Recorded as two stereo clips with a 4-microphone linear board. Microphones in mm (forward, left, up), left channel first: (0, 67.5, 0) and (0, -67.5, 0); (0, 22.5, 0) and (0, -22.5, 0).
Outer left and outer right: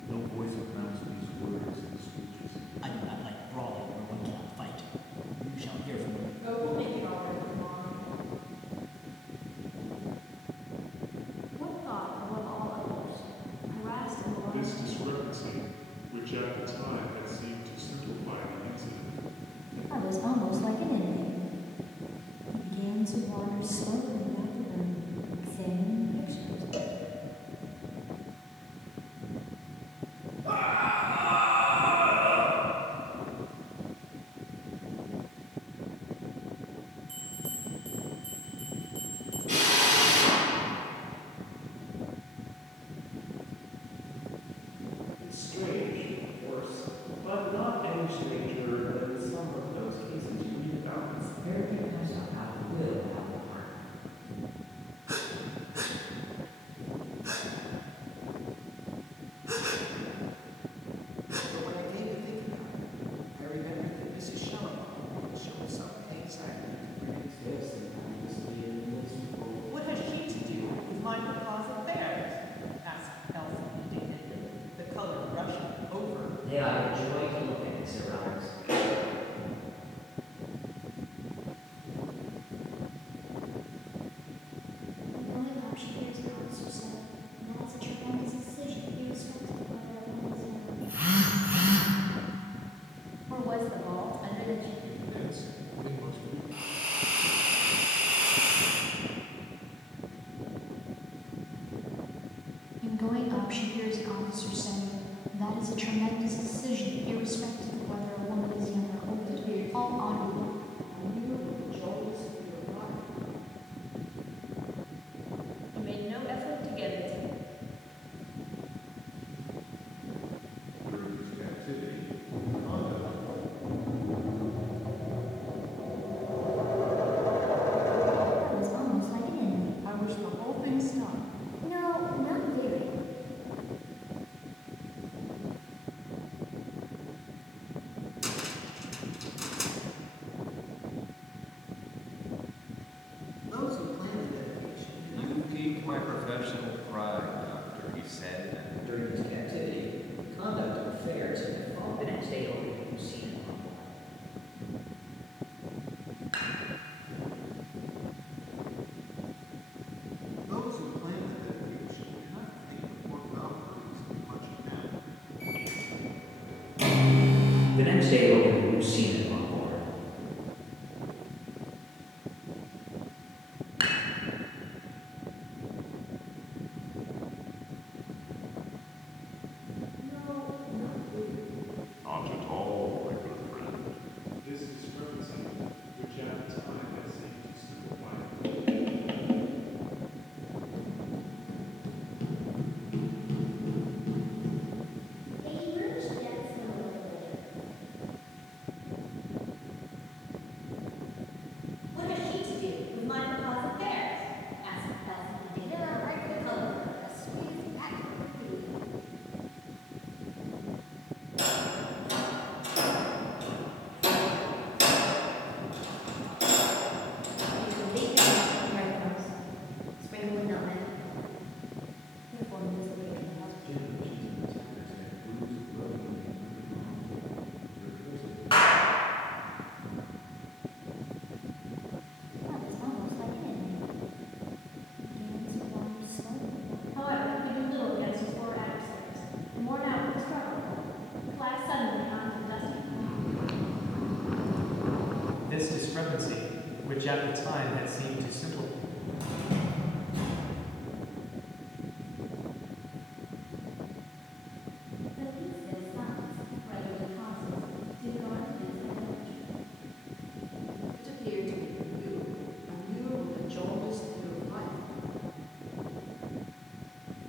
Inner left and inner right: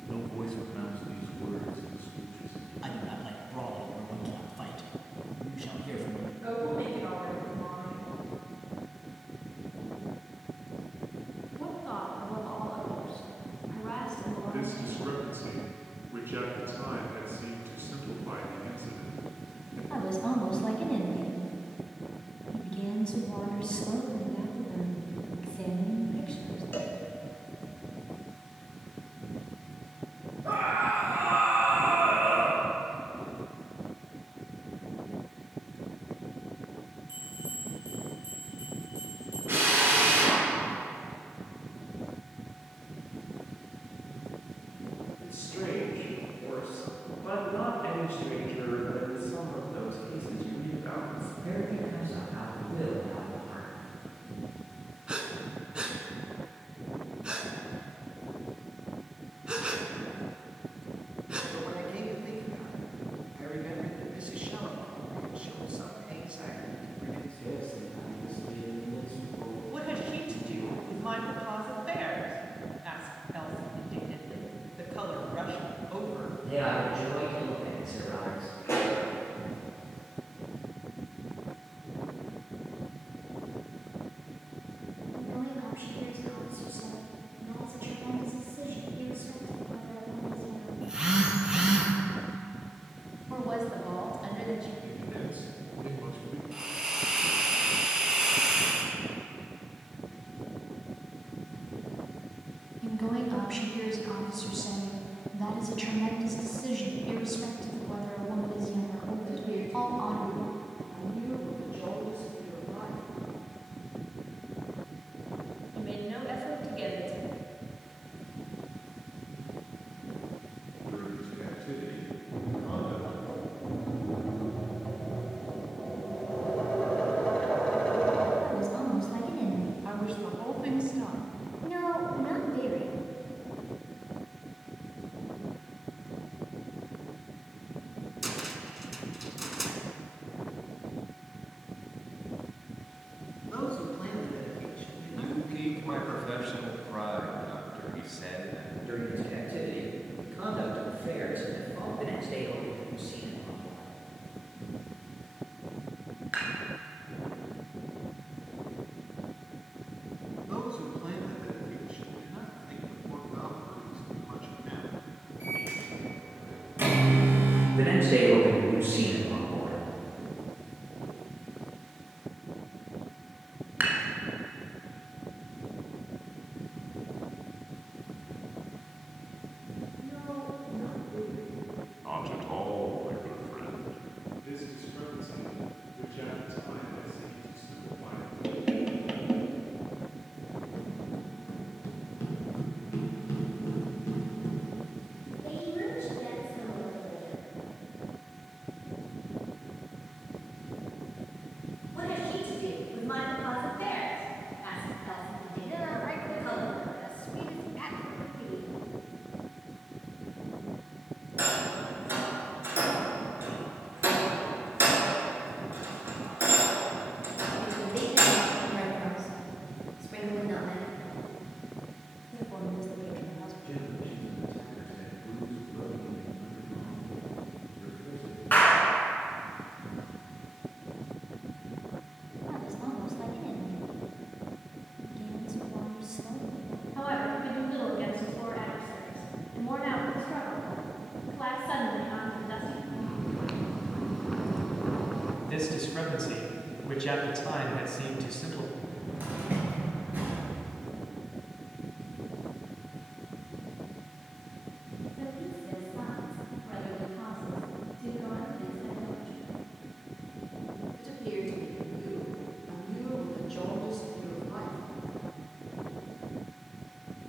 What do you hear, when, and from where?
0.1 s a man speaking: 5° left (ahead or behind), 1.1 m; by 2.7 s 60° left (ahead or behind), 2.5 m
2.8 s a man speaking: 5° right (ahead or behind), 1.1 m
6.4 s a woman speaking: 50° right (ahead or behind), 3 m
11.6 s a woman speaking: 20° left (ahead or behind), 1.6 m
14.5 s a man speaking: 55° right (ahead or behind), 1.6 m
19.9 s a woman speaking: 20° left (ahead or behind), 1.1 m
26.7 s a cowbell: 50° left (ahead or behind), 0.9 m
30.4 s a scream: 55° right (ahead or behind), 3.5 m
37.1 s a bell: 60° right (ahead or behind), 2.5 m
39.5 s a drill: 60° right (ahead or behind), 3.5 m
45.2 s a woman speaking: 55° left (ahead or behind), 3 m
51.4 s a man speaking: 65° right (ahead or behind), 3 m
55.1 s breathing: 20° right (ahead or behind), 0.9 m
61.5 s a man speaking: 25° right (ahead or behind), 1.2 m
67.3 s a man speaking: 30° left (ahead or behind), 1.4 m
69.7 s a woman speaking: 25° right (ahead or behind), 1.1 m
76.5 s a man speaking: 5° right (ahead or behind), 1.9 m
78.6 s a pop: 75° left (ahead or behind), 3 m
85.1 s a woman speaking: 55° right (ahead or behind), 2.5 m
90.8 s a phone buzzing: 15° right (ahead or behind), 1.1 m
93.3 s a woman speaking: 15° right (ahead or behind), 1.2 m
94.8 s a man speaking: 35° right (ahead or behind), 1.5 m
96.5 s a hiss: 10° right (ahead or behind), 1.4 m
102.8 s a woman speaking: 5° left (ahead or behind), 1.2 m
109.2 s a woman speaking: 55° right (ahead or behind), 2 m
115.8 s a woman speaking: 5° right (ahead or behind), 1.3 m
120.9 s a man speaking: 15° left (ahead or behind), 1.3 m
122.3 s tapping: 20° left (ahead or behind), 1.3 m
128.4 s a woman speaking: 15° left (ahead or behind), 1.5 m
129.8 s a woman speaking: 25° right (ahead or behind), 1.0 m
131.6 s a woman speaking: 25° left (ahead or behind), 1.0 m
138.2 s a cupboard door: 5° right (ahead or behind), 0.6 m
143.5 s a man speaking: 30° left (ahead or behind), 1.3 m
145.2 s a man speaking: centre (ahead or behind), 1.1 m
148.9 s a man speaking: 40° right (ahead or behind), 2.5 m
152.0 s a man speaking: 5° left (ahead or behind), 2 m
156.3 s dishes clattering: 35° right (ahead or behind), 1.9 m
160.5 s a man speaking: 25° right (ahead or behind), 1.1 m
165.4 s a microwave: 50° right (ahead or behind), 2.5 m
167.8 s a man speaking: 55° right (ahead or behind), 2.5 m
173.8 s dishes clattering: 40° right (ahead or behind), 1.3 m
180.0 s a woman speaking: 30° right (ahead or behind), 2.5 m
182.0 s a man speaking: 10° right (ahead or behind), 1.0 m
184.4 s a man speaking: 70° left (ahead or behind), 3 m
188.4 s knocking: 15° right (ahead or behind), 0.7 m
190.8 s footsteps: 40° left (ahead or behind), 1.3 m; by 194.6 s 85° left, 4 m
195.4 s a woman speaking: 70° left (ahead or behind), 3.5 m
201.9 s a woman speaking: 50° left (ahead or behind), 1.7 m
205.6 s a woman speaking: 30° left (ahead or behind), 1.4 m
211.4 s a rattle: 55° right (ahead or behind), 1.7 m
217.6 s a woman speaking: 10° right (ahead or behind), 3 m
222.3 s a woman speaking: 15° left (ahead or behind), 1.1 m
223.6 s a man speaking: 40° left (ahead or behind), 2.0 m
228.5 s a clap: 40° left (ahead or behind), 1.4 m
232.5 s a woman speaking: 15° right (ahead or behind), 1.0 m
236.9 s a woman speaking: 30° left (ahead or behind), 1.2 m
242.9 s snoring: 5° left (ahead or behind), 0.7 m
245.4 s a man speaking: 15° left (ahead or behind), 1.2 m
248.8 s a cupboard door: 40° right (ahead or behind), 3 m
255.2 s a woman speaking: 10° left (ahead or behind), 1.8 m
261.0 s a woman speaking: 5° left (ahead or behind), 2.5 m